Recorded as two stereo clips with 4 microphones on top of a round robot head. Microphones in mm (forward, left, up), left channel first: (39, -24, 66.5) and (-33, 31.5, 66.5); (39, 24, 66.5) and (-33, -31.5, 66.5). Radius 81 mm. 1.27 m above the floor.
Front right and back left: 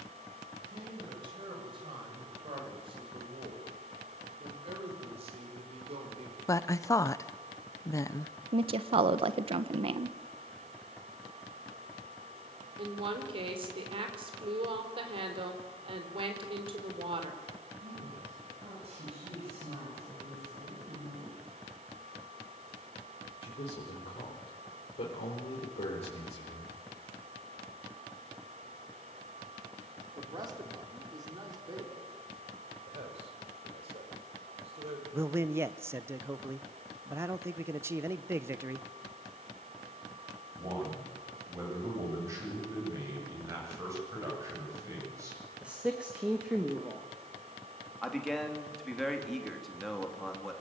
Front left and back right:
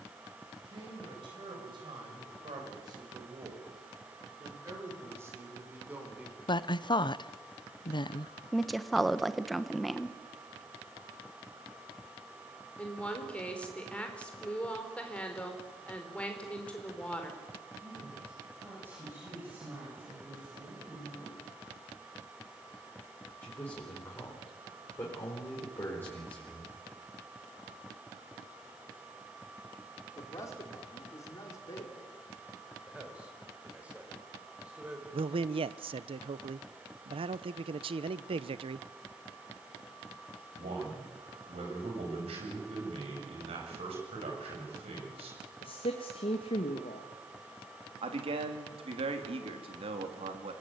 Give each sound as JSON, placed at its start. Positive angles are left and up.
{"t": 0.5, "sound": "a man speaking", "azimuth_deg": -175, "distance_m": 8.0}
{"t": 6.5, "sound": "a woman speaking", "azimuth_deg": 15, "distance_m": 0.9}
{"t": 8.5, "sound": "a woman speaking", "azimuth_deg": 125, "distance_m": 1.1}
{"t": 12.8, "sound": "a woman speaking", "azimuth_deg": 115, "distance_m": 4.0}
{"t": 17.8, "sound": "a woman speaking", "azimuth_deg": 150, "distance_m": 9.0}
{"t": 23.4, "sound": "a man speaking", "azimuth_deg": -30, "distance_m": 4.5}
{"t": 30.1, "sound": "a man speaking", "azimuth_deg": 95, "distance_m": 5.0}
{"t": 32.9, "sound": "a man speaking", "azimuth_deg": 140, "distance_m": 5.0}
{"t": 35.1, "sound": "a man speaking", "azimuth_deg": -155, "distance_m": 0.8}
{"t": 40.5, "sound": "a man speaking", "azimuth_deg": -160, "distance_m": 8.5}
{"t": 45.6, "sound": "a man speaking", "azimuth_deg": 65, "distance_m": 1.7}
{"t": 48.0, "sound": "a man speaking", "azimuth_deg": -125, "distance_m": 3.0}